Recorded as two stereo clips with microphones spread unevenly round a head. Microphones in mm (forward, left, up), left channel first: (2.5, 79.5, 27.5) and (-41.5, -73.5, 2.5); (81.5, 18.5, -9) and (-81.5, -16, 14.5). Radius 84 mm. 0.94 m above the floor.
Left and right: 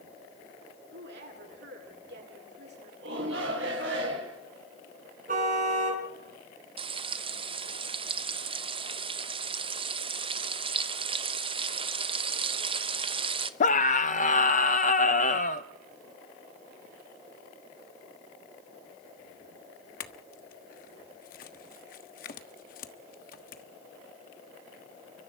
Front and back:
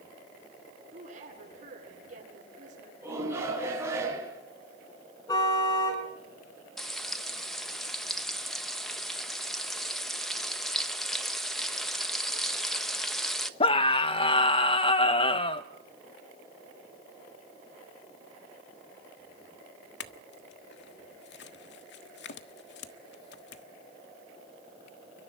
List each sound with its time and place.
0.9 s a woman speaking: 120° right, 10 m
3.0 s a shout: 90° right, 8 m
5.3 s a car horn: 55° right, 6 m
6.8 s frying: 70° right, 1.1 m
13.6 s a scream: 45° left, 0.6 m
20.0 s a clink: 30° left, 1.4 m